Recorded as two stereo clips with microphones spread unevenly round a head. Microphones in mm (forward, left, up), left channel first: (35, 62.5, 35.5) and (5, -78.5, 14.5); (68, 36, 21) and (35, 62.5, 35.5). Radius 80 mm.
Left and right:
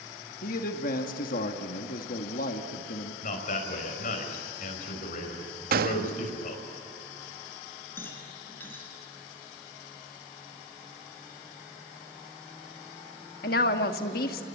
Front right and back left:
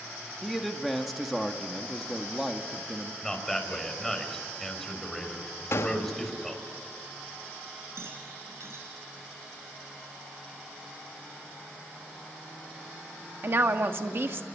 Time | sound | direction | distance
0.4 | a man speaking | 50° left | 1.9 m
3.2 | a man speaking | 50° left | 5 m
5.7 | a gunshot | 80° right | 1.0 m
8.0 | a rattle | 155° left | 4 m
13.4 | a woman speaking | 110° left | 1.9 m